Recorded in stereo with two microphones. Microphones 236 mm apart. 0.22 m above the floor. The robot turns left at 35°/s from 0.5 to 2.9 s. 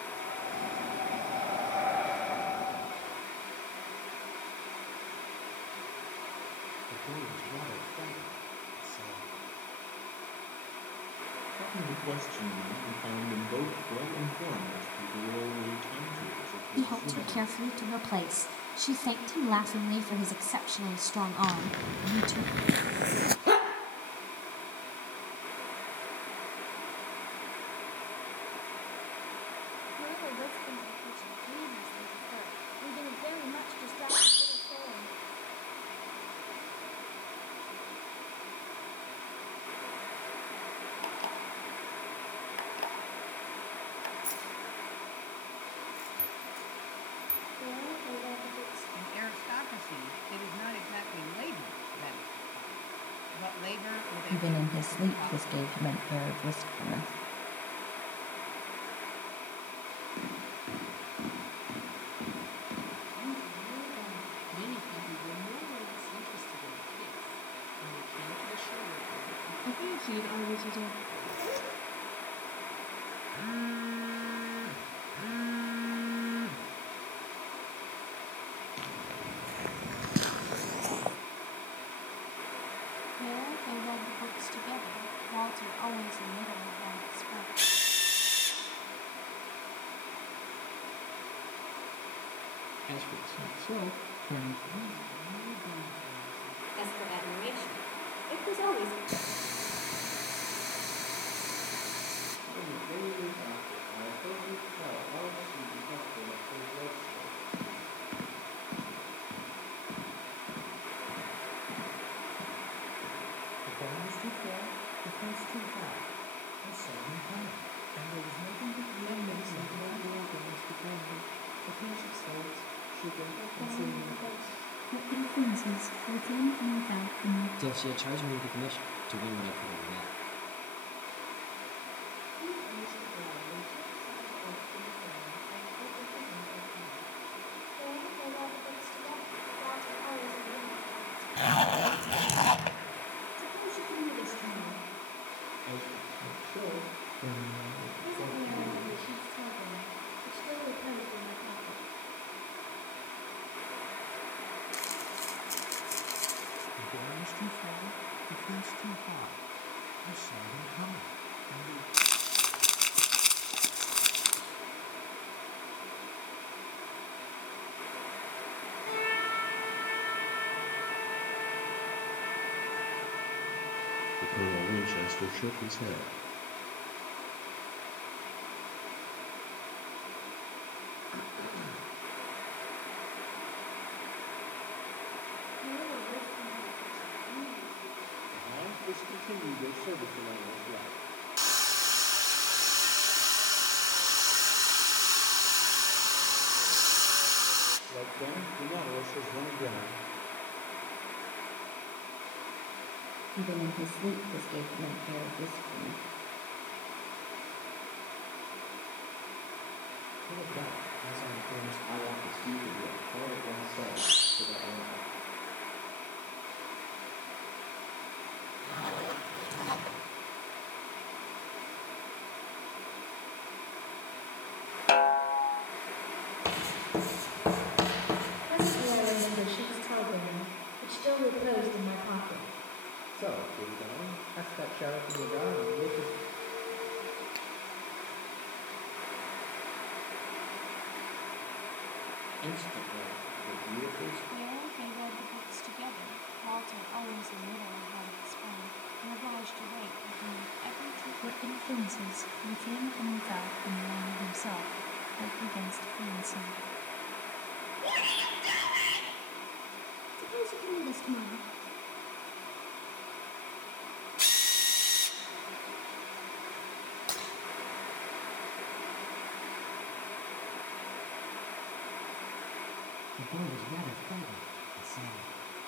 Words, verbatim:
He helped her carefully to her place. She thanked him laughingly for his exceptionally strong arm, and he turned. Even in his sleep, this gave him an air of wistfulness. I think he'd already do. Always in the middle of that spread. As for the sun itself, turning as for admiration, it was always the ball was too far. The fence too high. I saw him coming, and there was nothing but the enemies of my little girls behind me. The pinch of salt, sugar, and cinnamon rice. What influences within and without the night? Till she had charged me with the commission to win what I could have won. Too far, the fence too high. I saw him coming, and he... Colonel Winchester shook his head. Discontinue their service along this route. Like them, the Nautilus has run aground. Even in his sleep, this gave him an air of wistfulness. What about, as on terms, I want to see the real part of oneself so that one. Reposed in my pocket. So, Kitty darling, that's that shadow from your brow and this is... Instantly, the vehicles... Well, they read the books together. Walter, always in the middle of how it spun, and obliged to wait within every two... What influences, within and without, the man himself, work against fluency. Suppose you can do this tomorrow. The boy was rather frightened and sad.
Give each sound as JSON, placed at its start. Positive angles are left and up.
{"t": 0.1, "sound": "breathing", "azimuth_deg": -120, "distance_m": 0.8}
{"t": 6.9, "sound": "a man speaking", "side_deg": 10, "distance_m": 5.5}
{"t": 11.6, "sound": "a man speaking", "side_deg": -25, "distance_m": 4.5}
{"t": 16.8, "sound": "a woman speaking", "side_deg": -15, "distance_m": 1.5}
{"t": 21.4, "sound": "footsteps", "side_deg": -55, "distance_m": 2.0}
{"t": 23.5, "sound": "a dog barking", "side_deg": -45, "distance_m": 2.5}
{"t": 30.0, "sound": "a woman speaking", "side_deg": 25, "distance_m": 1.4}
{"t": 34.1, "sound": "a siren", "side_deg": 10, "distance_m": 7.5}
{"t": 41.0, "sound": "an alarm clock", "side_deg": -75, "distance_m": 2.5}
{"t": 44.2, "sound": "keys jangling", "side_deg": -55, "distance_m": 7.0}
{"t": 46.2, "sound": "a rattle", "side_deg": 40, "distance_m": 1.0}
{"t": 47.6, "sound": "a woman speaking", "side_deg": 10, "distance_m": 6.5}
{"t": 49.0, "sound": "a man speaking", "side_deg": 40, "distance_m": 1.2}
{"t": 54.3, "sound": "a woman speaking", "side_deg": 15, "distance_m": 1.0}
{"t": 60.2, "sound": "footsteps", "side_deg": -80, "distance_m": 7.0}
{"t": 63.1, "sound": "a woman speaking", "side_deg": -15, "distance_m": 7.5}
{"t": 64.5, "sound": "a woman speaking", "side_deg": 20, "distance_m": 1.9}
{"t": 69.7, "sound": "a woman speaking", "side_deg": 20, "distance_m": 1.9}
{"t": 71.0, "sound": "a zipper", "side_deg": -50, "distance_m": 4.0}
{"t": 73.3, "sound": "a phone buzzing", "side_deg": -10, "distance_m": 1.4}
{"t": 78.8, "sound": "footsteps", "side_deg": -25, "distance_m": 1.9}
{"t": 83.2, "sound": "a woman speaking", "side_deg": 20, "distance_m": 1.5}
{"t": 87.6, "sound": "a drill", "side_deg": 45, "distance_m": 3.5}
{"t": 92.9, "sound": "a man speaking", "side_deg": 40, "distance_m": 1.5}
{"t": 94.7, "sound": "a woman speaking", "side_deg": -40, "distance_m": 2.5}
{"t": 96.8, "sound": "a woman speaking", "side_deg": 30, "distance_m": 5.5}
{"t": 99.1, "sound": "a running tap", "side_deg": -45, "distance_m": 2.5}
{"t": 102.5, "sound": "a man speaking", "side_deg": -30, "distance_m": 7.5}
{"t": 107.5, "sound": "footsteps", "side_deg": -40, "distance_m": 2.5}
{"t": 113.7, "sound": "a man speaking", "side_deg": -10, "distance_m": 3.5}
{"t": 119.0, "sound": "a woman speaking", "side_deg": -45, "distance_m": 5.0}
{"t": 123.4, "sound": "a woman speaking", "side_deg": 5, "distance_m": 6.5}
{"t": 124.9, "sound": "a woman speaking", "side_deg": 45, "distance_m": 1.6}
{"t": 127.6, "sound": "a man speaking", "side_deg": -20, "distance_m": 1.7}
{"t": 132.4, "sound": "a woman speaking", "side_deg": -20, "distance_m": 8.5}
{"t": 137.8, "sound": "a woman speaking", "side_deg": 20, "distance_m": 10.0}
{"t": 141.4, "sound": "a zipper", "side_deg": 25, "distance_m": 1.3}
{"t": 143.4, "sound": "a woman speaking", "side_deg": -65, "distance_m": 6.5}
{"t": 145.7, "sound": "a man speaking", "side_deg": -50, "distance_m": 6.0}
{"t": 148.0, "sound": "a woman speaking", "side_deg": -70, "distance_m": 5.5}
{"t": 154.7, "sound": "crumpling", "side_deg": 10, "distance_m": 1.5}
{"t": 156.8, "sound": "a man speaking", "side_deg": 50, "distance_m": 1.5}
{"t": 161.9, "sound": "crumpling", "side_deg": 5, "distance_m": 1.1}
{"t": 168.9, "sound": "a trumpet", "side_deg": 45, "distance_m": 2.0}
{"t": 174.2, "sound": "a man speaking", "side_deg": 40, "distance_m": 2.5}
{"t": 181.1, "sound": "throat clearing", "side_deg": 70, "distance_m": 1.9}
{"t": 185.6, "sound": "a woman speaking", "side_deg": 20, "distance_m": 8.5}
{"t": 188.3, "sound": "a man speaking", "side_deg": -40, "distance_m": 5.5}
{"t": 191.4, "sound": "hammering", "side_deg": -15, "distance_m": 0.8}
{"t": 197.9, "sound": "a man speaking", "side_deg": -15, "distance_m": 5.0}
{"t": 203.4, "sound": "a woman speaking", "side_deg": -30, "distance_m": 3.5}
{"t": 210.3, "sound": "a man speaking", "side_deg": -30, "distance_m": 6.0}
{"t": 211.9, "sound": "a man speaking", "side_deg": -15, "distance_m": 5.5}
{"t": 214.0, "sound": "a siren", "side_deg": -30, "distance_m": 8.5}
{"t": 218.6, "sound": "a zipper", "side_deg": 15, "distance_m": 3.5}
{"t": 224.9, "sound": "a snare drum", "side_deg": 40, "distance_m": 0.5}
{"t": 226.4, "sound": "writing", "side_deg": -10, "distance_m": 4.5}
{"t": 228.5, "sound": "a woman speaking", "side_deg": -60, "distance_m": 7.5}
{"t": 233.2, "sound": "a man speaking", "side_deg": -5, "distance_m": 4.0}
{"t": 235.1, "sound": "a clink", "side_deg": -35, "distance_m": 1.8}
{"t": 237.3, "sound": "a finger snap", "side_deg": -20, "distance_m": 2.5}
{"t": 242.4, "sound": "a man speaking", "side_deg": -20, "distance_m": 6.0}
{"t": 244.3, "sound": "a woman speaking", "side_deg": -30, "distance_m": 1.5}
{"t": 251.2, "sound": "a woman speaking", "side_deg": 0, "distance_m": 1.3}
{"t": 257.8, "sound": "a shout", "side_deg": -65, "distance_m": 5.0}
{"t": 260.2, "sound": "a woman speaking", "side_deg": 30, "distance_m": 2.5}
{"t": 264.2, "sound": "a drill", "side_deg": 45, "distance_m": 2.0}
{"t": 267.1, "sound": "breaking glass", "side_deg": -40, "distance_m": 5.5}
{"t": 273.2, "sound": "a man speaking", "side_deg": -35, "distance_m": 1.8}